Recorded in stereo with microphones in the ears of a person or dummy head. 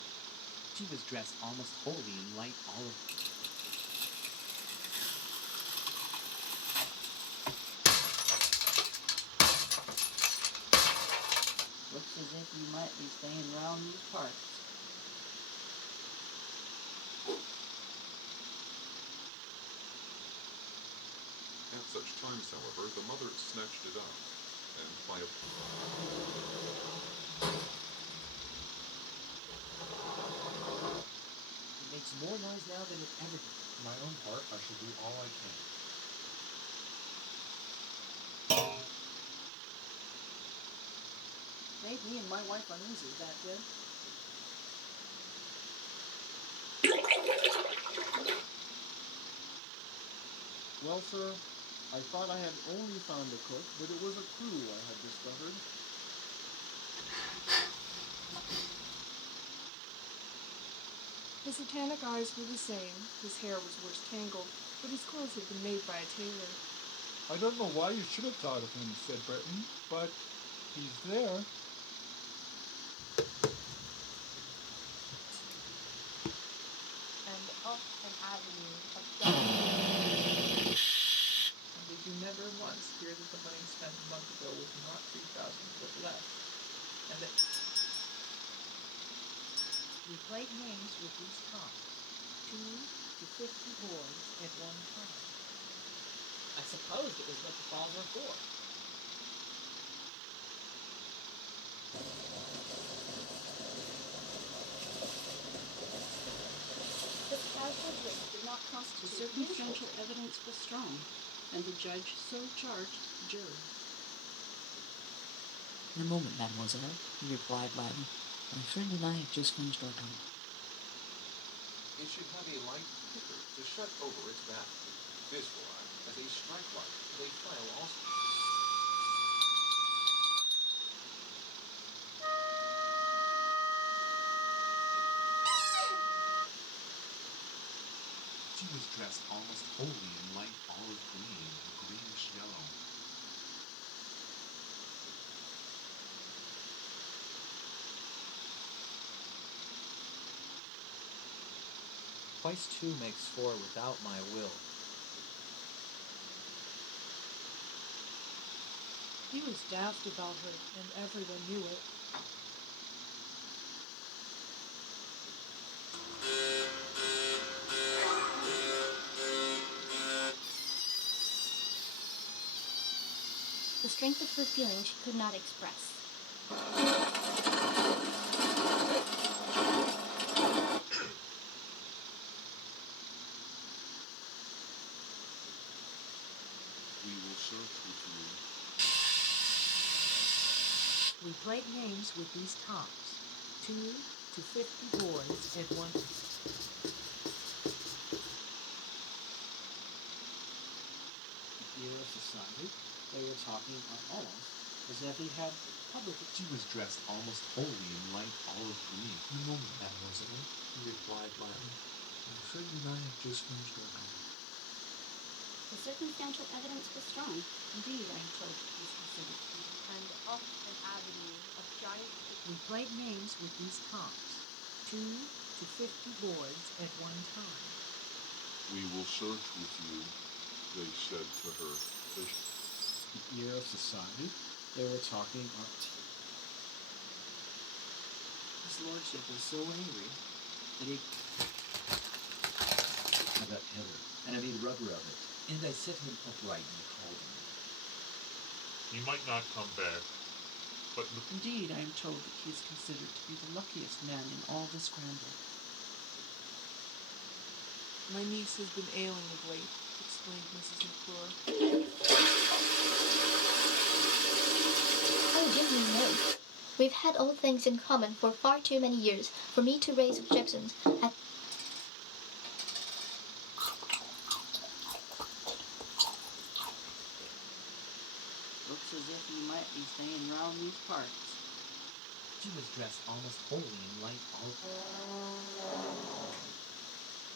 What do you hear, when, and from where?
0.8 s a man speaking: 5° right (ahead or behind), 0.8 m
3.1 s tearing paper: 15° right (ahead or behind), 2 m
7.8 s breaking glass: 60° left (ahead or behind), 0.9 m
11.9 s a man speaking: 30° right (ahead or behind), 1.3 m
17.2 s a whoosh: 35° left (ahead or behind), 1.3 m
21.7 s a man speaking: 60° right (ahead or behind), 0.9 m
25.4 s a sliding door: 20° left (ahead or behind), 0.6 m
31.8 s a man speaking: 25° right (ahead or behind), 1.0 m
33.8 s a man speaking: 45° right (ahead or behind), 1.0 m
38.5 s a clunk: 45° right (ahead or behind), 0.8 m
41.8 s a woman speaking: 20° left (ahead or behind), 1.0 m
46.8 s a splash: 30° right (ahead or behind), 0.7 m
50.8 s a man speaking: 70° left (ahead or behind), 0.6 m
57.0 s breathing: centre (ahead or behind), 1.6 m
61.5 s a woman speaking: 5° left (ahead or behind), 1.1 m
67.3 s a man speaking: 20° left (ahead or behind), 0.8 m
73.0 s tapping: 65° left (ahead or behind), 0.5 m
77.3 s a woman speaking: 20° left (ahead or behind), 0.6 m
79.2 s a drill: 45° right (ahead or behind), 1.6 m
81.8 s a woman speaking: 50° right (ahead or behind), 1.7 m
87.4 s a doorbell: 25° right (ahead or behind), 0.9 m
90.0 s a woman speaking: 5° left (ahead or behind), 1.1 m
96.6 s a man speaking: 20° right (ahead or behind), 0.9 m
101.9 s boiling: 50° right (ahead or behind), 1.7 m
107.3 s a woman speaking: 20° right (ahead or behind), 1.8 m
109.0 s a woman speaking: 55° right (ahead or behind), 1.8 m
116.0 s a woman speaking: 35° left (ahead or behind), 0.7 m
122.0 s a man speaking: 25° right (ahead or behind), 1.8 m
128.0 s a violin: 50° right (ahead or behind), 0.7 m
129.4 s a bell: 40° right (ahead or behind), 1.9 m
132.2 s a flute: 20° right (ahead or behind), 0.7 m
135.4 s a cupboard door: 55° right (ahead or behind), 1.4 m
138.6 s a man speaking: 70° left (ahead or behind), 1.1 m
152.4 s a man speaking: 45° left (ahead or behind), 0.5 m
159.3 s a woman speaking: 30° right (ahead or behind), 0.8 m
162.1 s a piano: 55° left (ahead or behind), 1.0 m
165.9 s an alarm: 75° left (ahead or behind), 1.0 m
170.4 s a squeak: 20° left (ahead or behind), 1.4 m
173.8 s a woman speaking: 45° left (ahead or behind), 0.8 m
176.5 s crushing: centre (ahead or behind), 1.0 m
180.9 s a cough: 10° left (ahead or behind), 1.3 m
187.0 s a man speaking: 50° left (ahead or behind), 0.6 m
188.8 s sawing: 45° right (ahead or behind), 2.0 m
191.2 s a woman speaking: 80° left, 0.7 m
194.9 s writing: 70° left (ahead or behind), 0.9 m
201.6 s a man speaking: 50° right (ahead or behind), 1.4 m
206.3 s a man speaking: 25° left (ahead or behind), 1.4 m
209.3 s a woman speaking: 80° left, 0.9 m
215.7 s a woman speaking: 45° right (ahead or behind), 1.3 m
217.7 s a woman speaking: 15° right (ahead or behind), 1.3 m
219.9 s a woman speaking: 70° left (ahead or behind), 0.6 m
222.4 s a woman speaking: 80° right, 0.6 m
228.7 s a man speaking: 5° left (ahead or behind), 1.6 m
231.3 s a chime: 5° right (ahead or behind), 1.8 m
233.1 s a man speaking: 55° left (ahead or behind), 0.7 m
235.8 s whispering: 60° right (ahead or behind), 0.6 m
238.6 s a man speaking: 10° left (ahead or behind), 1.7 m
241.1 s a crack: 20° right (ahead or behind), 0.7 m
243.4 s a man speaking: 50° right (ahead or behind), 2.0 m
248.9 s a man speaking: 10° left (ahead or behind), 1.2 m
251.3 s a woman speaking: 40° right (ahead or behind), 0.9 m
258.1 s a woman speaking: 10° left (ahead or behind), 0.9 m
260.8 s a toilet flushing: 50° right (ahead or behind), 1.8 m
265.3 s a woman speaking: 45° left (ahead or behind), 1.0 m
270.1 s knocking: 55° right (ahead or behind), 0.6 m
271.4 s a dropped coin: 40° right (ahead or behind), 1.5 m
273.6 s chewing: 15° right (ahead or behind), 1.9 m
278.7 s a man speaking: 70° left (ahead or behind), 0.8 m
282.4 s a man speaking: 60° right (ahead or behind), 1.1 m
284.6 s a squeak: 15° left (ahead or behind), 0.7 m